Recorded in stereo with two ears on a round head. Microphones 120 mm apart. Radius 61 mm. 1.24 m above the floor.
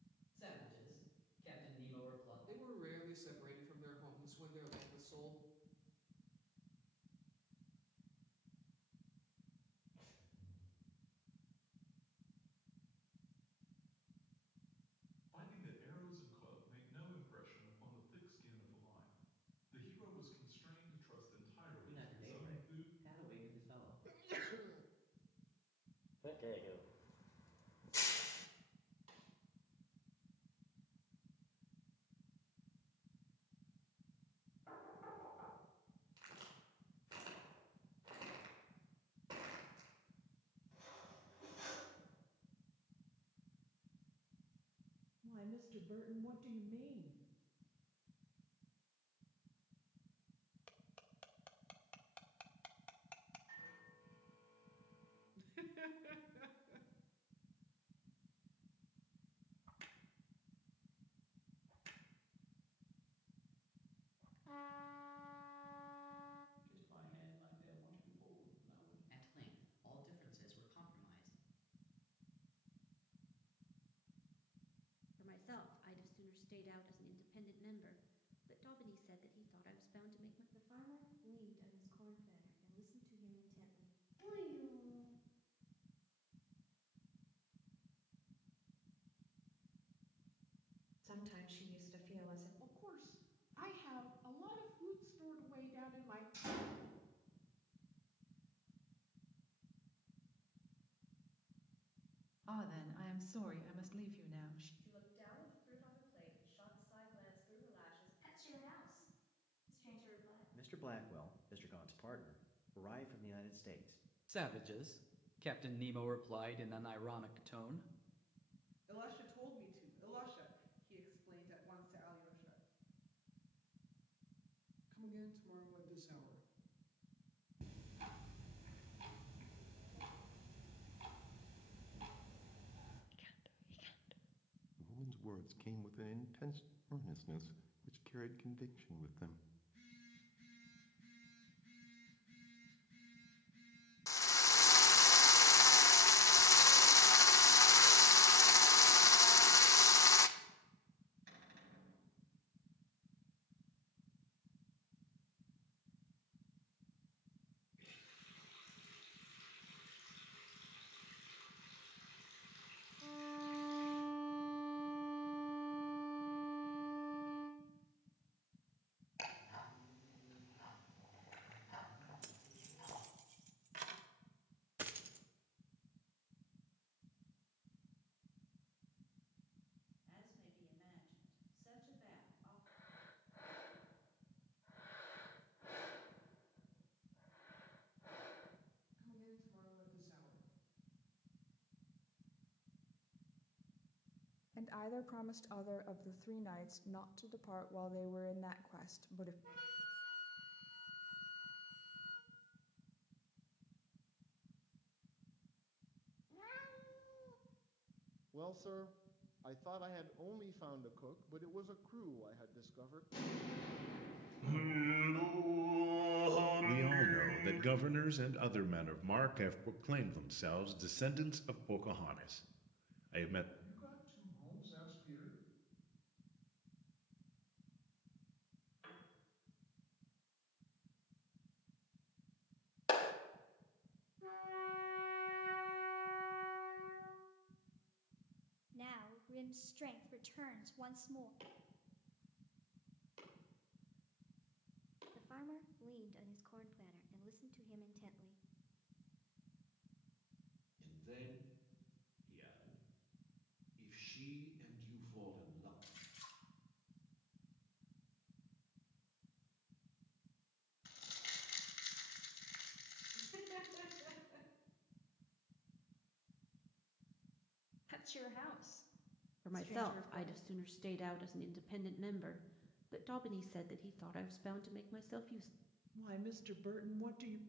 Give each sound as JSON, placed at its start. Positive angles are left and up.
{"t": 0.3, "sound": "a man speaking", "side_deg": 15, "distance_m": 7.0}
{"t": 2.5, "sound": "a man speaking", "side_deg": -25, "distance_m": 4.0}
{"t": 4.7, "sound": "tearing paper", "side_deg": -50, "distance_m": 1.4}
{"t": 10.0, "sound": "breathing", "side_deg": 0, "distance_m": 7.5}
{"t": 15.3, "sound": "a man speaking", "side_deg": 15, "distance_m": 7.5}
{"t": 21.9, "sound": "a man speaking", "side_deg": -50, "distance_m": 2.5}
{"t": 24.1, "sound": "a sneeze", "side_deg": -80, "distance_m": 1.4}
{"t": 26.2, "sound": "a rattle", "side_deg": 25, "distance_m": 1.3}
{"t": 29.1, "sound": "a snare drum", "side_deg": -55, "distance_m": 4.0}
{"t": 34.7, "sound": "knocking", "side_deg": 0, "distance_m": 6.0}
{"t": 36.2, "sound": "a crack", "side_deg": -30, "distance_m": 4.0}
{"t": 40.7, "sound": "cutlery clinking", "side_deg": 5, "distance_m": 6.0}
{"t": 45.2, "sound": "a woman speaking", "side_deg": -45, "distance_m": 1.3}
{"t": 50.7, "sound": "cutlery clinking", "side_deg": 10, "distance_m": 0.7}
{"t": 53.5, "sound": "a microwave", "side_deg": -20, "distance_m": 6.5}
{"t": 55.4, "sound": "laughter", "side_deg": -75, "distance_m": 1.5}
{"t": 59.7, "sound": "a crack", "side_deg": -45, "distance_m": 1.3}
{"t": 64.5, "sound": "a trumpet", "side_deg": 10, "distance_m": 2.5}
{"t": 66.6, "sound": "a man speaking", "side_deg": -50, "distance_m": 5.0}
{"t": 69.1, "sound": "a man speaking", "side_deg": 60, "distance_m": 3.0}
{"t": 75.2, "sound": "a woman speaking", "side_deg": 80, "distance_m": 1.4}
{"t": 80.5, "sound": "a woman speaking", "side_deg": -25, "distance_m": 2.0}
{"t": 84.2, "sound": "a child speaking", "side_deg": 25, "distance_m": 4.5}
{"t": 91.0, "sound": "a woman speaking", "side_deg": -55, "distance_m": 4.0}
{"t": 92.6, "sound": "a woman speaking", "side_deg": -20, "distance_m": 2.5}
{"t": 96.3, "sound": "a door slam", "side_deg": -20, "distance_m": 7.0}
{"t": 102.5, "sound": "a woman speaking", "side_deg": -5, "distance_m": 1.9}
{"t": 104.8, "sound": "a woman speaking", "side_deg": 15, "distance_m": 7.0}
{"t": 108.2, "sound": "a woman speaking", "side_deg": 25, "distance_m": 7.5}
{"t": 110.5, "sound": "a man speaking", "side_deg": 15, "distance_m": 1.0}
{"t": 114.3, "sound": "a man speaking", "side_deg": -10, "distance_m": 0.8}
{"t": 118.9, "sound": "a woman speaking", "side_deg": -70, "distance_m": 2.5}
{"t": 124.9, "sound": "a man speaking", "side_deg": -65, "distance_m": 2.5}
{"t": 127.6, "sound": "ticking", "side_deg": -50, "distance_m": 2.0}
{"t": 133.1, "sound": "whispering", "side_deg": 55, "distance_m": 0.6}
{"t": 134.8, "sound": "a man speaking", "side_deg": 10, "distance_m": 0.6}
{"t": 139.6, "sound": "a phone buzzing", "side_deg": 10, "distance_m": 7.0}
{"t": 144.1, "sound": "a drill", "side_deg": 25, "distance_m": 0.5}
{"t": 151.3, "sound": "a cupboard door", "side_deg": -85, "distance_m": 4.5}
{"t": 157.8, "sound": "a running tap", "side_deg": 20, "distance_m": 7.0}
{"t": 163.0, "sound": "a violin", "side_deg": -10, "distance_m": 1.2}
{"t": 169.2, "sound": "ticking", "side_deg": 20, "distance_m": 4.5}
{"t": 172.2, "sound": "keys jangling", "side_deg": -55, "distance_m": 0.9}
{"t": 174.8, "sound": "a dropped coin", "side_deg": -15, "distance_m": 0.7}
{"t": 180.1, "sound": "a woman speaking", "side_deg": -5, "distance_m": 7.0}
{"t": 182.7, "sound": "breathing", "side_deg": 15, "distance_m": 0.7}
{"t": 189.0, "sound": "a man speaking", "side_deg": -20, "distance_m": 8.5}
{"t": 194.6, "sound": "a woman speaking", "side_deg": 25, "distance_m": 0.6}
{"t": 199.4, "sound": "a flute", "side_deg": -70, "distance_m": 1.5}
{"t": 206.3, "sound": "a cat meowing", "side_deg": 30, "distance_m": 1.0}
{"t": 208.3, "sound": "a man speaking", "side_deg": -25, "distance_m": 0.6}
{"t": 213.1, "sound": "an explosion", "side_deg": 35, "distance_m": 2.5}
{"t": 214.4, "sound": "singing", "side_deg": -55, "distance_m": 1.2}
{"t": 216.6, "sound": "a man speaking", "side_deg": -70, "distance_m": 0.8}
{"t": 223.6, "sound": "a man speaking", "side_deg": 15, "distance_m": 6.5}
{"t": 228.8, "sound": "a piano", "side_deg": 5, "distance_m": 5.0}
{"t": 232.9, "sound": "a clap", "side_deg": 40, "distance_m": 1.6}
{"t": 234.2, "sound": "a trumpet", "side_deg": -70, "distance_m": 4.5}
{"t": 238.7, "sound": "a woman speaking", "side_deg": -40, "distance_m": 0.7}
{"t": 241.4, "sound": "chopping", "side_deg": -40, "distance_m": 3.0}
{"t": 245.2, "sound": "a woman speaking", "side_deg": -10, "distance_m": 0.8}
{"t": 250.8, "sound": "a man speaking", "side_deg": -65, "distance_m": 3.5}
{"t": 255.8, "sound": "a splash", "side_deg": 45, "distance_m": 2.0}
{"t": 260.9, "sound": "crumpling", "side_deg": 85, "distance_m": 2.0}
{"t": 263.1, "sound": "laughter", "side_deg": -20, "distance_m": 6.0}
{"t": 267.9, "sound": "a woman speaking", "side_deg": 55, "distance_m": 1.3}
{"t": 269.4, "sound": "a woman speaking", "side_deg": 5, "distance_m": 0.7}
{"t": 275.9, "sound": "a woman speaking", "side_deg": -75, "distance_m": 1.2}